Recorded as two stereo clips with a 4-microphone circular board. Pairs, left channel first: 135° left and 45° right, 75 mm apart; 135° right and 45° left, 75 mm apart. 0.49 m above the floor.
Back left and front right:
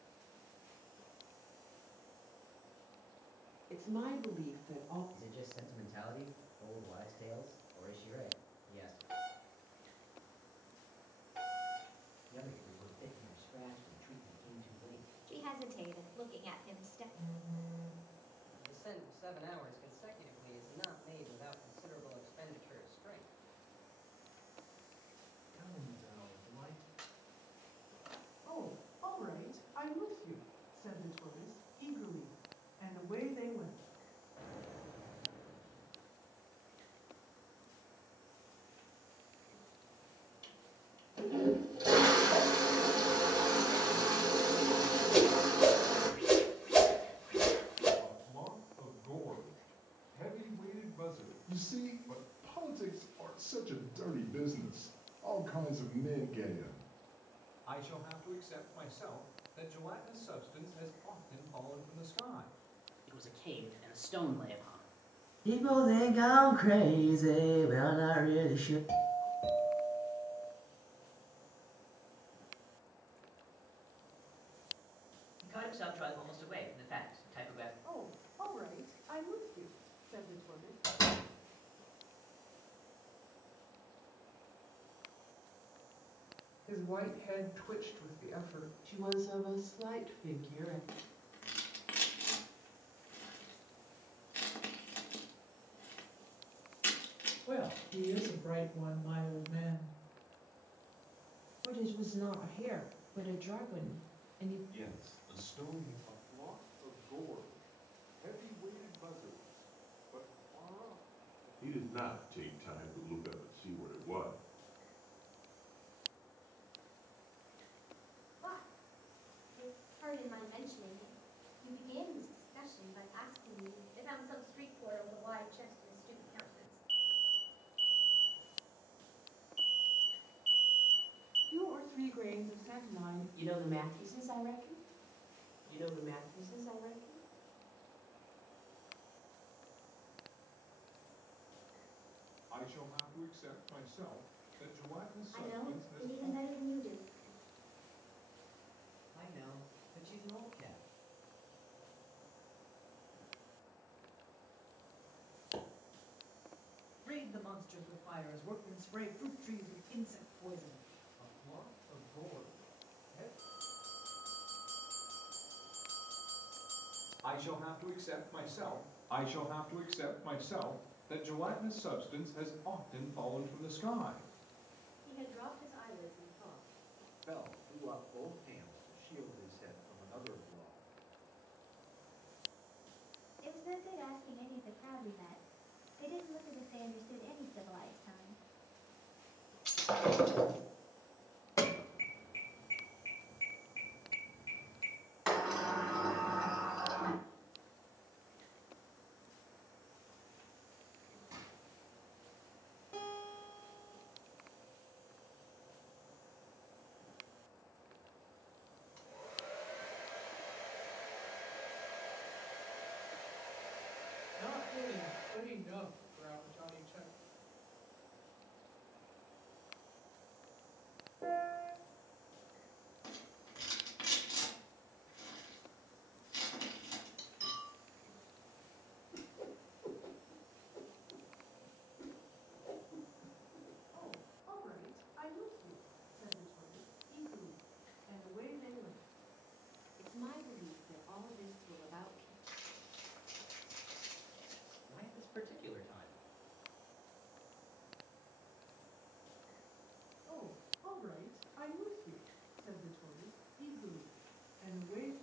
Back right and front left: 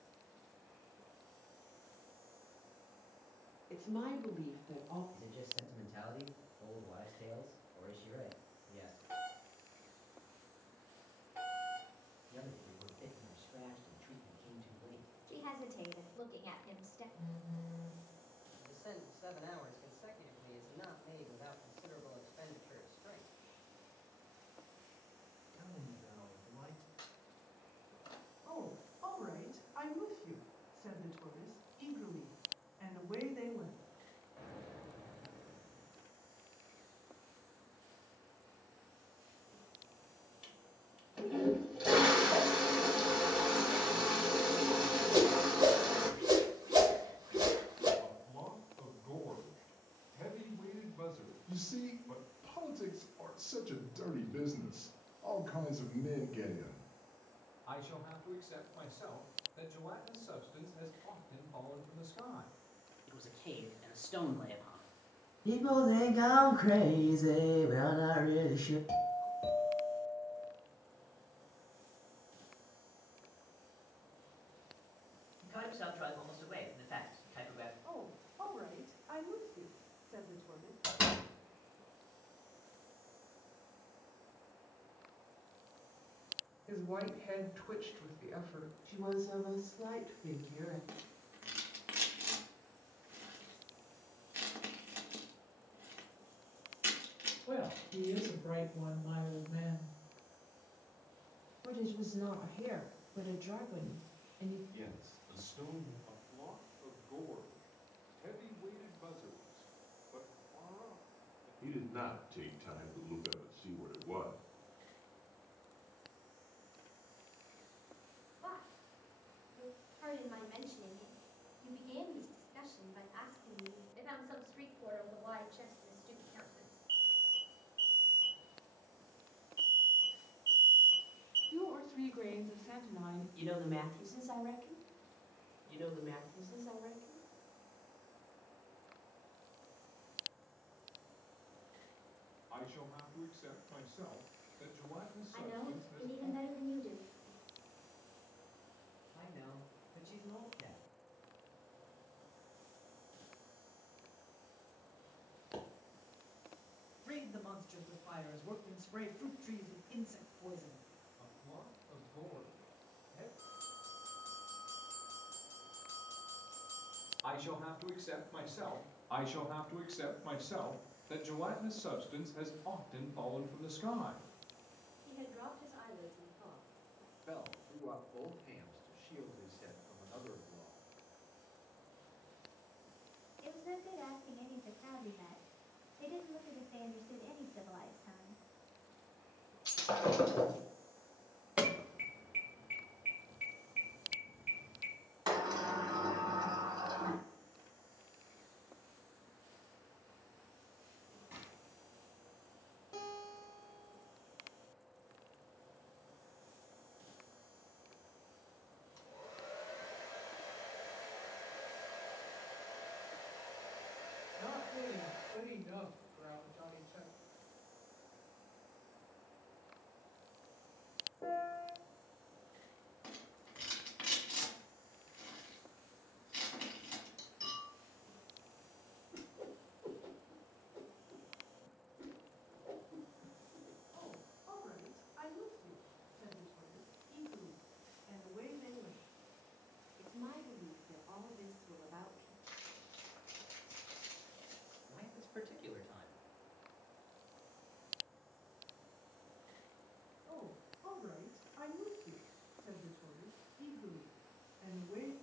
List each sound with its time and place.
3.7 s a woman speaking: 50° right, 1.1 m; by 5.0 s 5° left, 1.3 m
5.1 s a man speaking: 150° left, 1.4 m
9.1 s a doorbell: 25° left, 1.2 m
12.3 s a man speaking: 125° left, 1.4 m
15.3 s a woman speaking: 150° right, 0.9 m
17.1 s a phone buzzing: 50° right, 1.5 m
18.6 s a man speaking: 175° left, 2.0 m
25.5 s a man speaking: 80° right, 1.1 m
27.0 s a crack: 130° right, 0.6 m
28.4 s a woman speaking: 130° left, 1.6 m
34.4 s an explosion: 150° left, 1.8 m
40.4 s a toilet flushing: 35° right, 1.2 m
45.1 s a whoosh: 50° left, 0.8 m
48.0 s a man speaking: 130° left, 1.6 m
51.5 s a man speaking: 20° right, 1.0 m
57.7 s a man speaking: 165° right, 1.6 m
63.1 s a man speaking: 100° right, 0.7 m
65.5 s singing: 160° right, 1.7 m
68.9 s a doorbell: 155° left, 1.6 m
75.4 s a man speaking: 130° right, 1.3 m
77.8 s a woman speaking: 25° left, 1.3 m
80.8 s a door slam: 115° left, 1.3 m
86.7 s a woman speaking: 150° left, 1.8 m
88.8 s a woman speaking: 135° right, 1.3 m
90.9 s a rattle: 85° left, 0.5 m
97.5 s a woman speaking: 175° right, 1.8 m
101.6 s a woman speaking: 10° left, 1.3 m
104.7 s a man speaking: 55° left, 1.2 m
106.0 s a man speaking: 30° right, 0.9 m
111.6 s a man speaking: 100° left, 1.4 m
118.4 s a woman speaking: 140° left, 1.8 m
124.0 s a woman speaking: 35° right, 1.3 m
126.9 s an alarm: 135° right, 1.0 m
131.5 s a woman speaking: 60° right, 0.8 m
133.3 s a woman speaking: 50° right, 1.3 m
135.7 s a woman speaking: 145° left, 1.6 m
142.5 s a man speaking: 5° right, 1.3 m
145.3 s a woman speaking: 55° right, 1.0 m
149.1 s a man speaking: 120° right, 1.0 m
155.5 s a pop: 165° left, 1.5 m
157.1 s a man speaking: 170° left, 0.8 m
161.2 s a man speaking: 145° left, 1.9 m
163.4 s a bell: 175° right, 1.7 m
167.2 s a man speaking: 55° right, 1.0 m
169.1 s a man speaking: 135° left, 0.7 m
175.1 s a woman speaking: 80° left, 1.0 m
177.3 s a man speaking: 35° right, 0.9 m
183.4 s a woman speaking: 165° left, 1.5 m
189.7 s breaking glass: 150° right, 1.3 m
191.6 s an alarm: 110° left, 0.7 m
195.3 s a sliding door: 35° left, 1.4 m
201.3 s a gunshot: 15° right, 0.7 m
202.9 s a guitar: 165° right, 0.8 m
209.0 s a hair dryer: 165° right, 1.8 m
214.3 s a woman speaking: 30° left, 1.6 m
221.2 s a piano: 110° right, 0.7 m
223.0 s a rattle: 155° left, 1.7 m
227.2 s cutlery clinking: 10° left, 1.0 m
229.1 s a whoosh: 100° left, 0.9 m
233.9 s a woman speaking: 130° left, 1.8 m
240.0 s a woman speaking: 60° left, 0.8 m
242.4 s crumpling: 175° left, 1.5 m
244.9 s a man speaking: 110° left, 0.8 m
250.3 s a woman speaking: 40° left, 1.2 m